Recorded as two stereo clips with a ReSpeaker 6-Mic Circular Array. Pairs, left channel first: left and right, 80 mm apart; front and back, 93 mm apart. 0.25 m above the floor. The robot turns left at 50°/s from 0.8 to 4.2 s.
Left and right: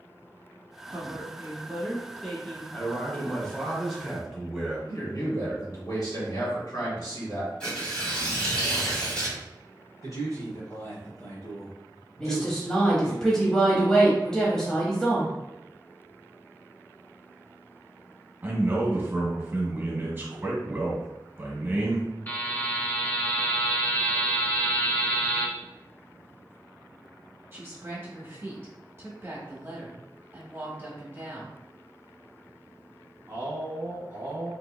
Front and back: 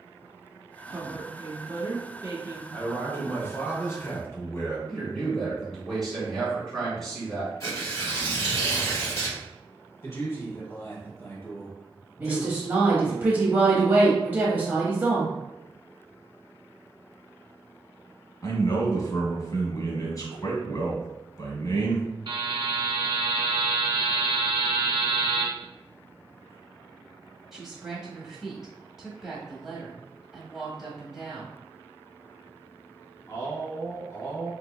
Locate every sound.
0.9 s a woman speaking: 115° right, 1.3 m; by 2.6 s 155° left, 1.3 m
2.7 s a man speaking: 60° left, 1.3 m; by 4.8 s 15° right, 1.3 m
4.9 s a man speaking: 80° left, 1.9 m
7.6 s tearing paper: 20° left, 2.0 m
10.0 s a man speaking: 55° left, 1.9 m
12.2 s a woman speaking: 155° left, 0.9 m
18.4 s a man speaking: 30° right, 1.6 m
22.3 s a buzzer: 155° left, 1.0 m
27.5 s a woman speaking: 100° right, 1.2 m
33.3 s a man speaking: 30° right, 1.5 m